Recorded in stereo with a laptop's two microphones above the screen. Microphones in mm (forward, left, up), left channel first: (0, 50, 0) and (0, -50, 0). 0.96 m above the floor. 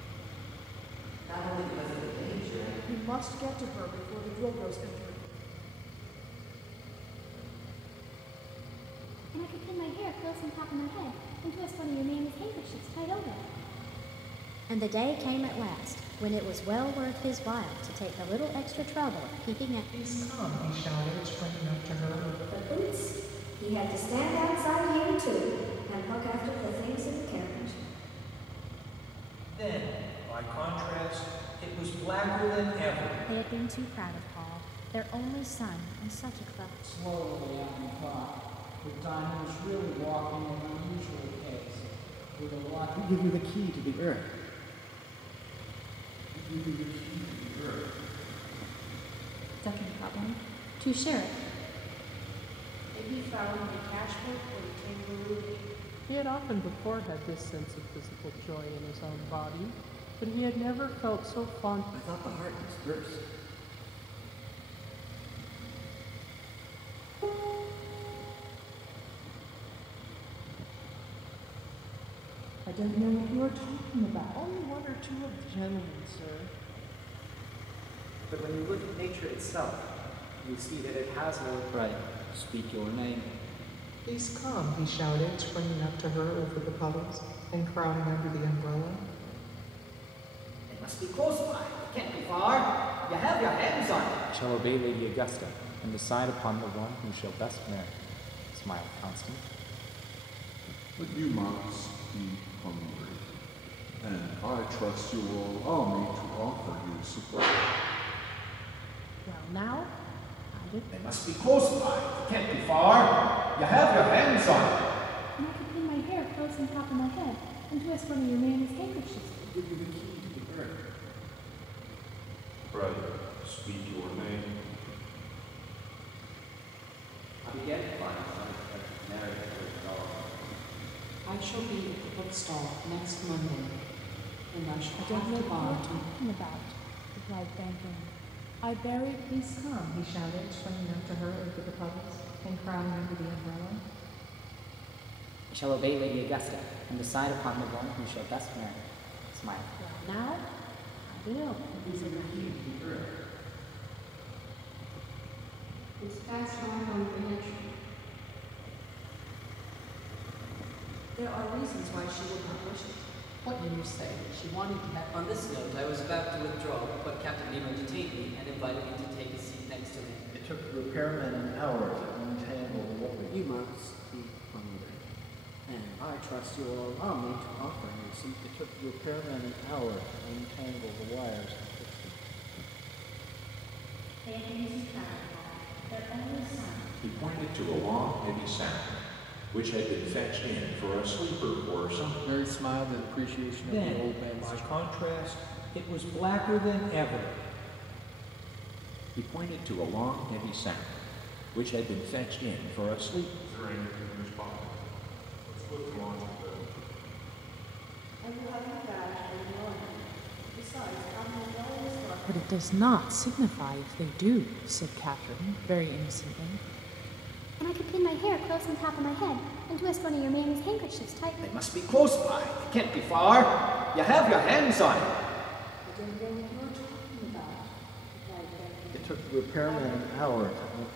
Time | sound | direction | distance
1.2 | a man speaking | 30° right (ahead or behind) | 6.5 m
2.9 | a woman speaking | 10° right (ahead or behind) | 1.3 m
9.3 | a woman speaking | 55° left (ahead or behind) | 0.9 m
14.7 | a woman speaking | 35° right (ahead or behind) | 0.6 m
19.9 | a woman speaking | 10° left (ahead or behind) | 3.5 m
22.5 | a woman speaking | 50° right (ahead or behind) | 4.5 m
29.5 | a man speaking | centre (ahead or behind) | 6.5 m
33.3 | a woman speaking | 30° left (ahead or behind) | 0.5 m
36.8 | a woman speaking | 60° right (ahead or behind) | 4 m
43.0 | a man speaking | 50° left (ahead or behind) | 0.8 m
46.3 | a man speaking | 85° right | 6.5 m
49.6 | a woman speaking | 50° left (ahead or behind) | 1.5 m
52.9 | a man speaking | 70° right (ahead or behind) | 3 m
56.1 | a woman speaking | 40° left (ahead or behind) | 0.7 m
61.9 | a man speaking | 25° right (ahead or behind) | 1.9 m
67.2 | a piano | 50° right (ahead or behind) | 1.5 m
72.7 | a woman speaking | 65° right (ahead or behind) | 1.1 m
74.3 | a woman speaking | 50° left (ahead or behind) | 1.0 m
78.3 | a man speaking | 30° right (ahead or behind) | 2.5 m
81.7 | a man speaking | 60° right (ahead or behind) | 1.1 m
84.1 | a woman speaking | 50° left (ahead or behind) | 2.5 m
90.7 | a man speaking | 15° right (ahead or behind) | 3 m
94.3 | a man speaking | 50° left (ahead or behind) | 0.9 m
101.0 | a man speaking | 40° left (ahead or behind) | 1.1 m
107.3 | a whoosh | 80° right | 4.5 m
109.3 | a woman speaking | 45° left (ahead or behind) | 1.0 m
110.9 | a man speaking | 25° right (ahead or behind) | 5.5 m
115.4 | a woman speaking | 70° left (ahead or behind) | 0.9 m
119.4 | a man speaking | 60° right (ahead or behind) | 2 m
122.7 | a man speaking | 15° right (ahead or behind) | 5 m
127.4 | a man speaking | 65° right (ahead or behind) | 3 m
131.3 | a woman speaking | 70° right (ahead or behind) | 2 m
135.0 | a woman speaking | 50° left (ahead or behind) | 0.9 m
139.3 | a woman speaking | 15° right (ahead or behind) | 1.0 m
145.5 | a man speaking | 50° right (ahead or behind) | 1.0 m
149.8 | a woman speaking | 60° left (ahead or behind) | 1.3 m
151.7 | a man speaking | 20° right (ahead or behind) | 5.5 m
156.0 | a woman speaking | 85° right | 4 m
161.2 | a woman speaking | 55° right (ahead or behind) | 3 m
163.4 | a woman speaking | 45° left (ahead or behind) | 2.5 m
165.1 | a man speaking | centre (ahead or behind) | 3.5 m
170.3 | a man speaking | centre (ahead or behind) | 4.5 m
173.2 | a man speaking | 60° left (ahead or behind) | 1.0 m
178.4 | a man speaking | 70° left (ahead or behind) | 1.0 m
184.2 | a woman speaking | 20° right (ahead or behind) | 5 m
187.0 | a man speaking | 50° right (ahead or behind) | 2.5 m
192.2 | a man speaking | 75° right (ahead or behind) | 1.1 m
193.6 | a man speaking | 65° left (ahead or behind) | 1.1 m
199.2 | a man speaking | 50° left (ahead or behind) | 1.1 m
203.4 | a man speaking | 10° left (ahead or behind) | 6 m
208.2 | a woman speaking | 50° right (ahead or behind) | 5.5 m
212.3 | a woman speaking | 35° right (ahead or behind) | 0.6 m
217.6 | a woman speaking | 40° left (ahead or behind) | 0.8 m
221.4 | a man speaking | 5° left (ahead or behind) | 2 m
225.8 | a woman speaking | 10° right (ahead or behind) | 6.5 m
228.9 | a man speaking | 35° left (ahead or behind) | 1.0 m